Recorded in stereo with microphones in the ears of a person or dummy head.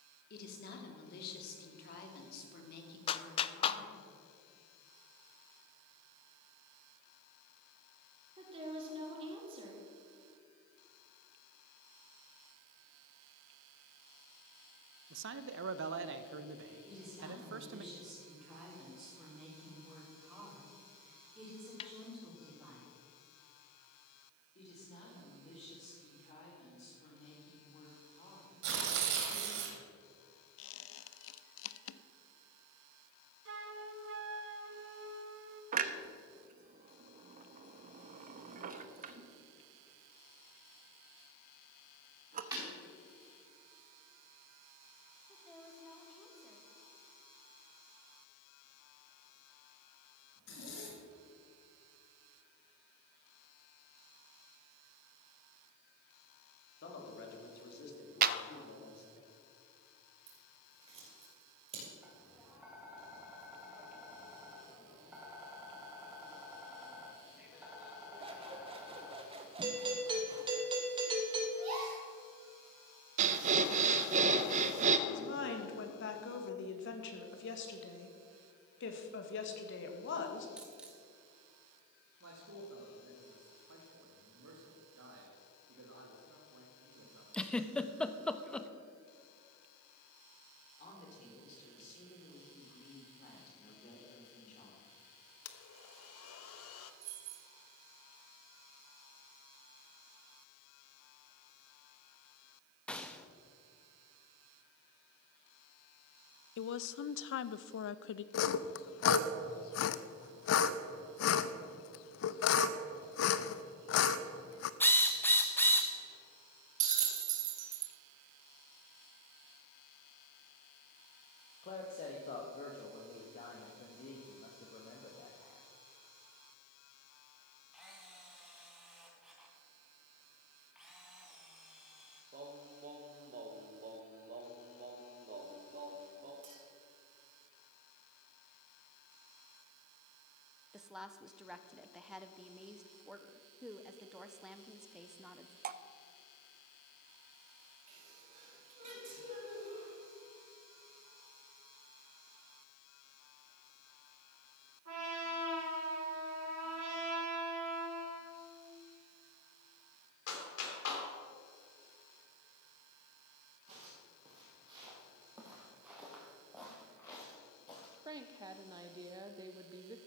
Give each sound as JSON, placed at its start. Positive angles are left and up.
{"t": 0.3, "sound": "a woman speaking", "side_deg": 55, "distance_m": 2.5}
{"t": 3.1, "sound": "a clap", "side_deg": 30, "distance_m": 0.6}
{"t": 8.4, "sound": "a woman speaking", "side_deg": -25, "distance_m": 2.5}
{"t": 15.1, "sound": "a man speaking", "side_deg": -70, "distance_m": 0.8}
{"t": 16.8, "sound": "a woman speaking", "side_deg": -15, "distance_m": 3.5}
{"t": 21.8, "sound": "a snare drum", "side_deg": 30, "distance_m": 0.5}
{"t": 24.6, "sound": "a woman speaking", "side_deg": 35, "distance_m": 4.5}
{"t": 28.6, "sound": "tearing paper", "side_deg": -60, "distance_m": 1.6}
{"t": 30.6, "sound": "a squeak", "side_deg": 75, "distance_m": 0.6}
{"t": 33.5, "sound": "a flute", "side_deg": -60, "distance_m": 0.8}
{"t": 35.7, "sound": "a clunk", "side_deg": -45, "distance_m": 0.9}
{"t": 42.5, "sound": "breaking glass", "side_deg": -25, "distance_m": 4.5}
{"t": 45.3, "sound": "a woman speaking", "side_deg": -5, "distance_m": 3.0}
{"t": 50.4, "sound": "a zipper", "side_deg": 65, "distance_m": 3.5}
{"t": 56.8, "sound": "a man speaking", "side_deg": 55, "distance_m": 3.0}
{"t": 58.2, "sound": "a clap", "side_deg": -45, "distance_m": 0.6}
{"t": 60.3, "sound": "scissors", "side_deg": -35, "distance_m": 5.5}
{"t": 62.0, "sound": "tapping", "side_deg": -5, "distance_m": 4.0}
{"t": 68.2, "sound": "scissors", "side_deg": -30, "distance_m": 0.9}
{"t": 69.6, "sound": "a doorbell", "side_deg": -25, "distance_m": 1.4}
{"t": 71.6, "sound": "a gasp", "side_deg": -40, "distance_m": 4.5}
{"t": 73.2, "sound": "breathing", "side_deg": -35, "distance_m": 0.8}
{"t": 75.1, "sound": "a woman speaking", "side_deg": 55, "distance_m": 1.8}
{"t": 80.6, "sound": "a dropped coin", "side_deg": -5, "distance_m": 0.8}
{"t": 82.2, "sound": "a man speaking", "side_deg": -80, "distance_m": 2.5}
{"t": 87.3, "sound": "a giggle", "side_deg": 10, "distance_m": 0.7}
{"t": 90.8, "sound": "a man speaking", "side_deg": 45, "distance_m": 3.5}
{"t": 95.5, "sound": "a blender", "side_deg": 85, "distance_m": 1.0}
{"t": 97.0, "sound": "keys jangling", "side_deg": -80, "distance_m": 2.0}
{"t": 102.9, "sound": "a gunshot", "side_deg": 5, "distance_m": 0.6}
{"t": 106.6, "sound": "a woman speaking", "side_deg": 60, "distance_m": 0.5}
{"t": 108.3, "sound": "sawing", "side_deg": 65, "distance_m": 0.6}
{"t": 114.8, "sound": "a drill", "side_deg": 5, "distance_m": 1.0}
{"t": 116.8, "sound": "a bell", "side_deg": -45, "distance_m": 1.5}
{"t": 121.6, "sound": "a man speaking", "side_deg": 35, "distance_m": 1.5}
{"t": 127.7, "sound": "a camera shutter", "side_deg": 0, "distance_m": 2.5}
{"t": 132.3, "sound": "singing", "side_deg": -45, "distance_m": 1.2}
{"t": 136.4, "sound": "a clink", "side_deg": -45, "distance_m": 5.5}
{"t": 140.7, "sound": "a woman speaking", "side_deg": -5, "distance_m": 0.6}
{"t": 145.6, "sound": "dripping", "side_deg": -50, "distance_m": 0.5}
{"t": 147.9, "sound": "a sneeze", "side_deg": -45, "distance_m": 5.5}
{"t": 154.8, "sound": "a trumpet", "side_deg": -75, "distance_m": 5.5}
{"t": 160.3, "sound": "a clap", "side_deg": 70, "distance_m": 3.0}
{"t": 163.7, "sound": "footsteps", "side_deg": -30, "distance_m": 4.5}
{"t": 168.1, "sound": "a woman speaking", "side_deg": -25, "distance_m": 0.7}